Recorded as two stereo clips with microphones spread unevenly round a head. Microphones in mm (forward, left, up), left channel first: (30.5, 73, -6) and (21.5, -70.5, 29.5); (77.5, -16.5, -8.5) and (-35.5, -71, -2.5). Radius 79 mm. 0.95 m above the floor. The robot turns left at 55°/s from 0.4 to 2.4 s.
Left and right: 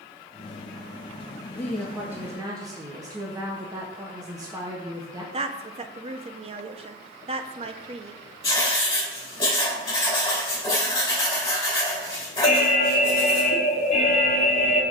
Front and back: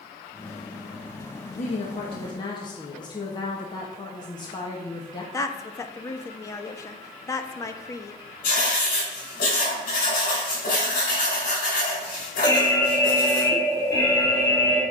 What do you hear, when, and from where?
1.6 s a woman speaking: 25° left, 1.4 m; by 5.2 s 20° right, 1.4 m
5.3 s a woman speaking: 40° right, 0.9 m
8.4 s writing: 20° left, 4.5 m
12.4 s an alarm: 90° left, 1.6 m